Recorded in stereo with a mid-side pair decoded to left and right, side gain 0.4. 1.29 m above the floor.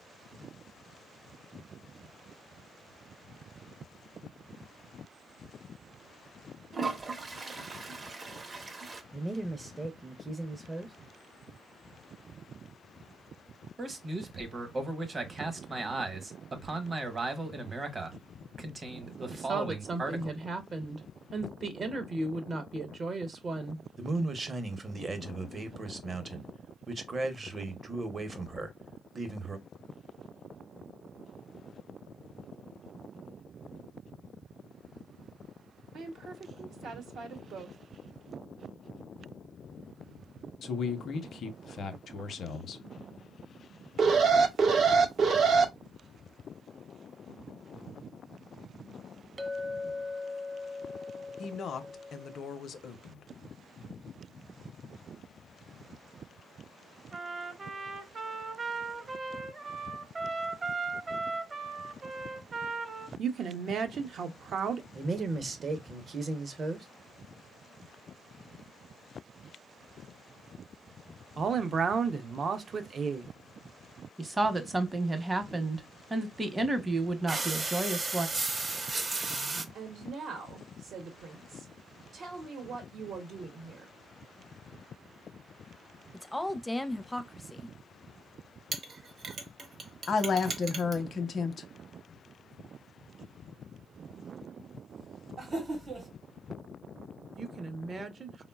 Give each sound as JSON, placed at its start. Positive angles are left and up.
{"t": 6.7, "sound": "a toilet flushing", "azimuth_deg": -35, "distance_m": 0.7}
{"t": 9.1, "sound": "a man speaking", "azimuth_deg": -20, "distance_m": 0.5}
{"t": 13.8, "sound": "a man speaking", "azimuth_deg": -40, "distance_m": 0.9}
{"t": 19.3, "sound": "a woman speaking", "azimuth_deg": -55, "distance_m": 0.9}
{"t": 24.0, "sound": "a man speaking", "azimuth_deg": -35, "distance_m": 0.7}
{"t": 35.9, "sound": "a woman speaking", "azimuth_deg": -70, "distance_m": 0.8}
{"t": 40.6, "sound": "a man speaking", "azimuth_deg": 60, "distance_m": 0.6}
{"t": 44.0, "sound": "an alarm", "azimuth_deg": -60, "distance_m": 0.6}
{"t": 49.4, "sound": "a clink", "azimuth_deg": -35, "distance_m": 1.0}
{"t": 51.4, "sound": "a woman speaking", "azimuth_deg": 65, "distance_m": 0.6}
{"t": 57.1, "sound": "a trumpet", "azimuth_deg": -40, "distance_m": 0.8}
{"t": 63.2, "sound": "a woman speaking", "azimuth_deg": -65, "distance_m": 0.7}
{"t": 64.9, "sound": "a man speaking", "azimuth_deg": -50, "distance_m": 0.8}
{"t": 71.4, "sound": "a man speaking", "azimuth_deg": -50, "distance_m": 0.5}
{"t": 74.2, "sound": "a woman speaking", "azimuth_deg": -25, "distance_m": 0.8}
{"t": 77.3, "sound": "breathing", "azimuth_deg": -35, "distance_m": 0.6}
{"t": 79.8, "sound": "a woman speaking", "azimuth_deg": -65, "distance_m": 0.8}
{"t": 86.1, "sound": "a woman speaking", "azimuth_deg": 10, "distance_m": 0.5}
{"t": 88.7, "sound": "a clink", "azimuth_deg": -50, "distance_m": 0.8}
{"t": 90.1, "sound": "a woman speaking", "azimuth_deg": 50, "distance_m": 0.6}
{"t": 95.4, "sound": "laughter", "azimuth_deg": -35, "distance_m": 1.0}
{"t": 97.3, "sound": "a woman speaking", "azimuth_deg": -40, "distance_m": 0.6}